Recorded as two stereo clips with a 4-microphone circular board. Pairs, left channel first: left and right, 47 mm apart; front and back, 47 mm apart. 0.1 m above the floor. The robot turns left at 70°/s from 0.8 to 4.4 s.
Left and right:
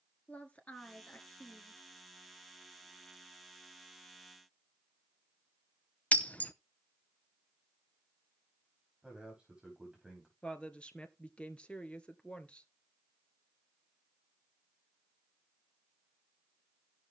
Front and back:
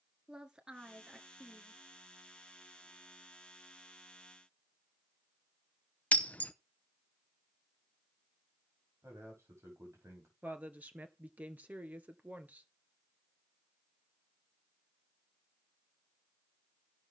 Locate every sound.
0.3 s a woman speaking: 115° left, 1.5 m; by 1.8 s 45° left, 1.5 m
6.1 s breaking glass: 45° left, 0.7 m
9.0 s a man speaking: 170° right, 6.5 m
10.4 s a woman speaking: 140° left, 1.4 m